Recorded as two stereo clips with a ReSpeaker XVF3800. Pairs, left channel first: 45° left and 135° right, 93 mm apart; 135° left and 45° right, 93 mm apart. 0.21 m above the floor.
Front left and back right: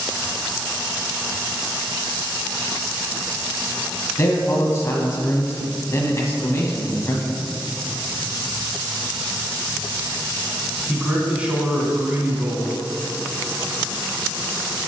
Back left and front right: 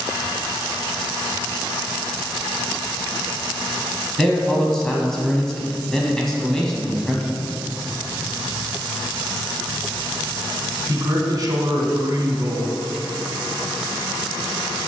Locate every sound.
4.2 s a man speaking: 55° left, 1.2 m
10.9 s a man speaking: 65° right, 2.5 m